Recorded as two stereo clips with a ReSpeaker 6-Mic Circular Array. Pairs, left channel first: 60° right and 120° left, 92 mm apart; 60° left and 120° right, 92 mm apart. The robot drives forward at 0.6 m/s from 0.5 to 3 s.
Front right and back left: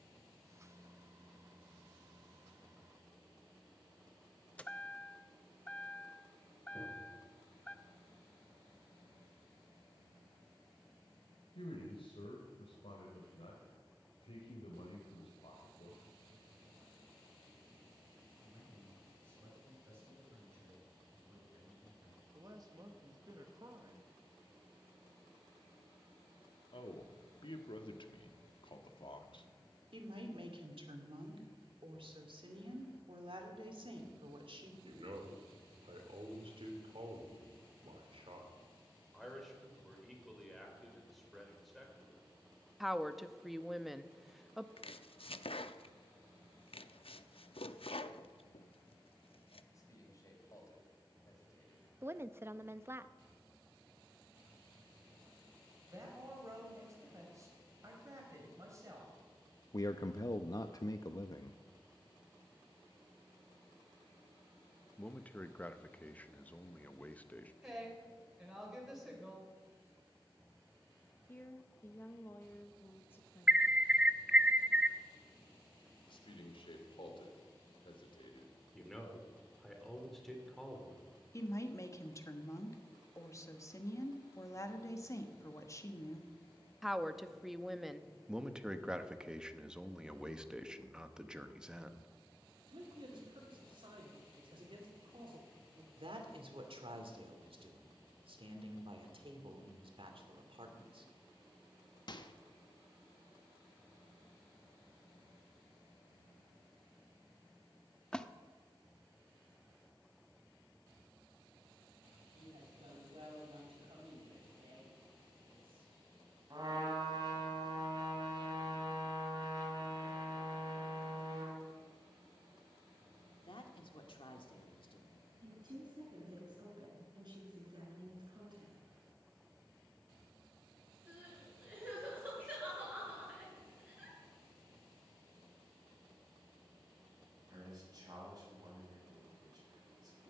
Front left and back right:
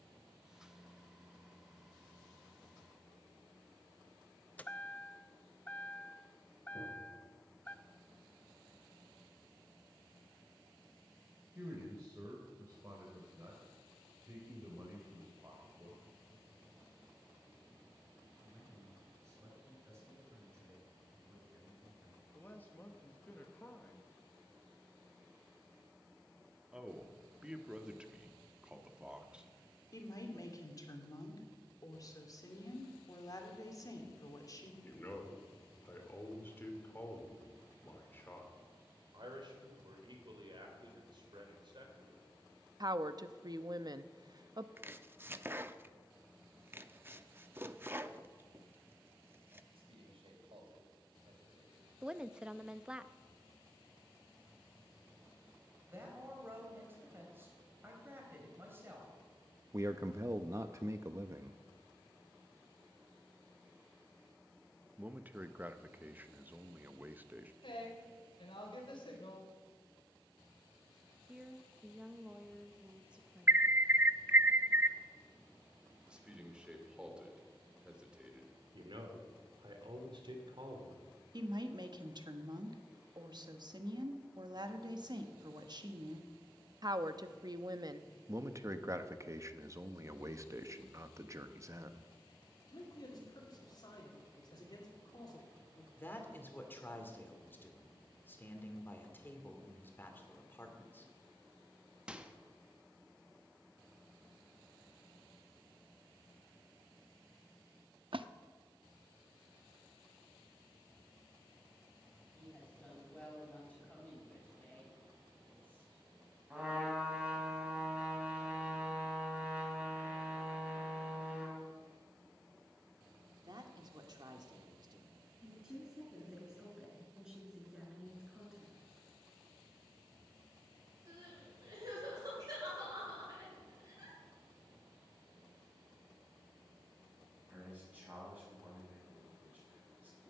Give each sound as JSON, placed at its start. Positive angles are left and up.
{"t": 4.6, "sound": "a chime", "azimuth_deg": 5, "distance_m": 0.6}
{"t": 6.8, "sound": "tapping", "azimuth_deg": 30, "distance_m": 4.5}
{"t": 11.6, "sound": "a man speaking", "azimuth_deg": -55, "distance_m": 2.5}
{"t": 18.4, "sound": "a man speaking", "azimuth_deg": 180, "distance_m": 8.0}
{"t": 22.3, "sound": "a man speaking", "azimuth_deg": 120, "distance_m": 1.3}
{"t": 26.7, "sound": "a man speaking", "azimuth_deg": -40, "distance_m": 1.3}
{"t": 29.9, "sound": "a woman speaking", "azimuth_deg": 105, "distance_m": 2.5}
{"t": 34.8, "sound": "a man speaking", "azimuth_deg": 125, "distance_m": 2.5}
{"t": 39.1, "sound": "a man speaking", "azimuth_deg": -150, "distance_m": 3.5}
{"t": 42.8, "sound": "a woman speaking", "azimuth_deg": -150, "distance_m": 0.6}
{"t": 44.8, "sound": "chopping", "azimuth_deg": -55, "distance_m": 0.6}
{"t": 49.7, "sound": "a man speaking", "azimuth_deg": -115, "distance_m": 4.0}
{"t": 52.0, "sound": "a woman speaking", "azimuth_deg": 165, "distance_m": 0.5}
{"t": 55.9, "sound": "a man speaking", "azimuth_deg": 175, "distance_m": 3.5}
{"t": 59.7, "sound": "a man speaking", "azimuth_deg": -80, "distance_m": 0.6}
{"t": 65.0, "sound": "a man speaking", "azimuth_deg": -100, "distance_m": 0.7}
{"t": 67.6, "sound": "a woman speaking", "azimuth_deg": 35, "distance_m": 3.5}
{"t": 71.3, "sound": "a woman speaking", "azimuth_deg": -60, "distance_m": 1.0}
{"t": 73.5, "sound": "an alarm", "azimuth_deg": -170, "distance_m": 0.6}
{"t": 76.1, "sound": "a man speaking", "azimuth_deg": -40, "distance_m": 2.5}
{"t": 78.7, "sound": "a man speaking", "azimuth_deg": -145, "distance_m": 2.0}
{"t": 81.3, "sound": "a woman speaking", "azimuth_deg": -105, "distance_m": 1.3}
{"t": 86.8, "sound": "a woman speaking", "azimuth_deg": -155, "distance_m": 0.7}
{"t": 88.3, "sound": "a man speaking", "azimuth_deg": -160, "distance_m": 0.8}
{"t": 92.7, "sound": "a man speaking", "azimuth_deg": 100, "distance_m": 2.5}
{"t": 96.0, "sound": "a man speaking", "azimuth_deg": 125, "distance_m": 2.5}
{"t": 102.1, "sound": "a microwave", "azimuth_deg": -45, "distance_m": 0.9}
{"t": 108.1, "sound": "a splash", "azimuth_deg": -140, "distance_m": 0.6}
{"t": 112.3, "sound": "a woman speaking", "azimuth_deg": 145, "distance_m": 4.5}
{"t": 116.5, "sound": "a trumpet", "azimuth_deg": 165, "distance_m": 4.0}
{"t": 123.4, "sound": "a man speaking", "azimuth_deg": -80, "distance_m": 1.6}
{"t": 125.4, "sound": "a woman speaking", "azimuth_deg": 160, "distance_m": 8.5}
{"t": 131.1, "sound": "crying", "azimuth_deg": -170, "distance_m": 7.5}
{"t": 137.5, "sound": "a man speaking", "azimuth_deg": 165, "distance_m": 7.0}